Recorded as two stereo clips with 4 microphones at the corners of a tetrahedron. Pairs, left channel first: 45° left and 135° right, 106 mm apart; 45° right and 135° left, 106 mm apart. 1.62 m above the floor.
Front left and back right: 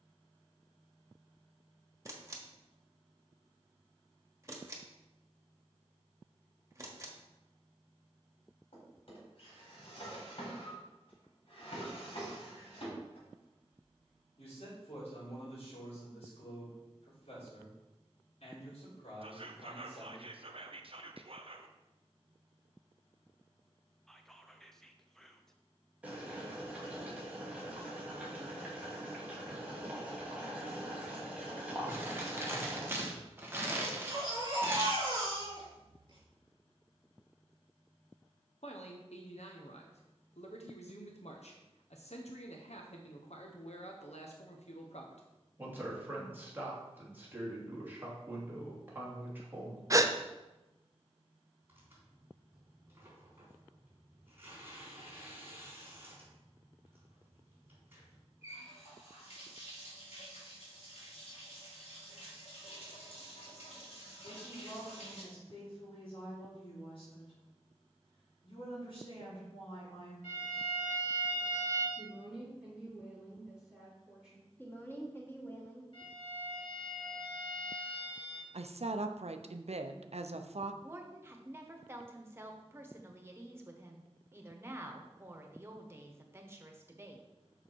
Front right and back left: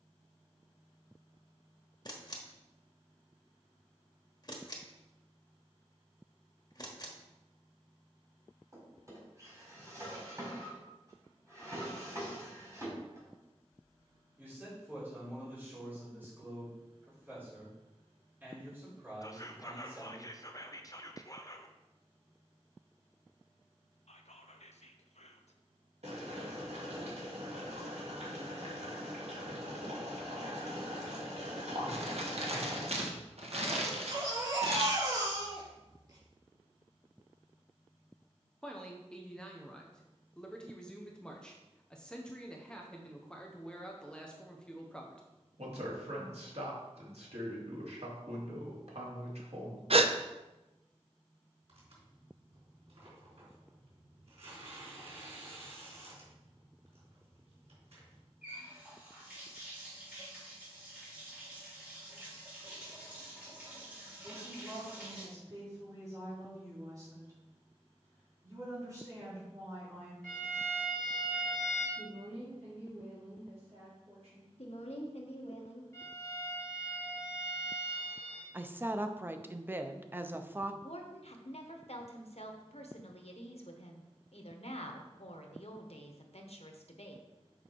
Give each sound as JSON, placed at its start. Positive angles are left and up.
{"t": 2.0, "sound": "a camera shutter", "azimuth_deg": -85, "distance_m": 1.3}
{"t": 8.7, "sound": "a drawer", "azimuth_deg": 75, "distance_m": 4.0}
{"t": 14.4, "sound": "a man speaking", "azimuth_deg": 60, "distance_m": 4.0}
{"t": 19.2, "sound": "whispering", "azimuth_deg": -105, "distance_m": 0.9}
{"t": 24.1, "sound": "whispering", "azimuth_deg": -40, "distance_m": 0.8}
{"t": 26.0, "sound": "boiling", "azimuth_deg": 150, "distance_m": 2.5}
{"t": 31.9, "sound": "crumpling", "azimuth_deg": 155, "distance_m": 1.3}
{"t": 33.8, "sound": "a baby crying", "azimuth_deg": -175, "distance_m": 3.0}
{"t": 38.6, "sound": "a man speaking", "azimuth_deg": 35, "distance_m": 0.9}
{"t": 45.6, "sound": "a man speaking", "azimuth_deg": 150, "distance_m": 2.5}
{"t": 49.9, "sound": "a gasp", "azimuth_deg": 165, "distance_m": 0.5}
{"t": 51.7, "sound": "tearing paper", "azimuth_deg": 155, "distance_m": 4.0}
{"t": 58.4, "sound": "a running tap", "azimuth_deg": 60, "distance_m": 4.0}
{"t": 64.2, "sound": "a woman speaking", "azimuth_deg": 80, "distance_m": 4.0}
{"t": 70.2, "sound": "a violin", "azimuth_deg": 35, "distance_m": 3.0}
{"t": 72.0, "sound": "a woman speaking", "azimuth_deg": 140, "distance_m": 4.0}
{"t": 74.6, "sound": "a woman speaking", "azimuth_deg": -25, "distance_m": 1.7}
{"t": 75.9, "sound": "a violin", "azimuth_deg": 15, "distance_m": 1.3}
{"t": 78.5, "sound": "a woman speaking", "azimuth_deg": -155, "distance_m": 0.6}
{"t": 80.8, "sound": "a woman speaking", "azimuth_deg": -65, "distance_m": 1.1}